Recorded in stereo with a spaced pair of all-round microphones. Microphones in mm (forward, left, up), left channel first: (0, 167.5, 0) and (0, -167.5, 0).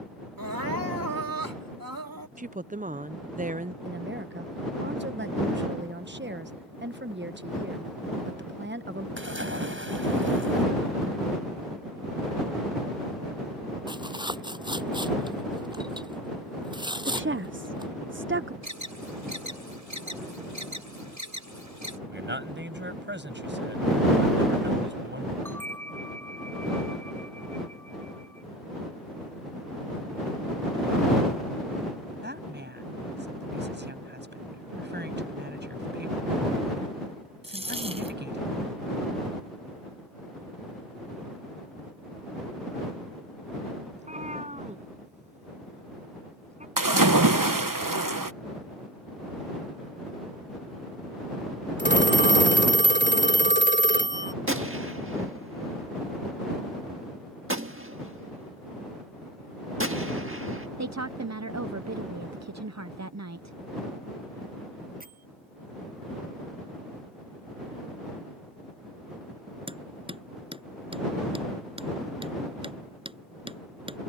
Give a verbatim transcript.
She put them on there in... In America, bonds are lent usually on shares and from year to year. But the plan of a... The shafts stuck... We're not in danger at present, she said. Talked the matter over bitterly at the kitchen hearth that night.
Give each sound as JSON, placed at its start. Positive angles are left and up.
{"t": 0.4, "sound": "crying", "side_deg": -80}
{"t": 2.4, "sound": "a woman speaking", "side_deg": -25}
{"t": 3.9, "sound": "a woman speaking", "side_deg": -35}
{"t": 9.2, "sound": "a splash", "side_deg": -35}
{"t": 13.9, "sound": "tearing paper", "side_deg": -15}
{"t": 17.1, "sound": "a woman speaking", "side_deg": -35}
{"t": 18.6, "sound": "an alarm", "side_deg": -55}
{"t": 22.1, "sound": "a man speaking", "side_deg": -35}
{"t": 25.4, "sound": "a bell", "side_deg": 5}
{"t": 32.2, "sound": "a woman speaking", "side_deg": -30}
{"t": 37.4, "sound": "a dropped coin", "side_deg": -15}
{"t": 43.9, "sound": "a cat meowing", "side_deg": -20}
{"t": 46.8, "sound": "a splash", "side_deg": -70}
{"t": 51.8, "sound": "a phone ringing", "side_deg": 30}
{"t": 54.5, "sound": "a gunshot", "side_deg": -40}
{"t": 60.8, "sound": "a woman speaking", "side_deg": -50}
{"t": 65.0, "sound": "a bell", "side_deg": -25}
{"t": 69.7, "sound": "hammering", "side_deg": -15}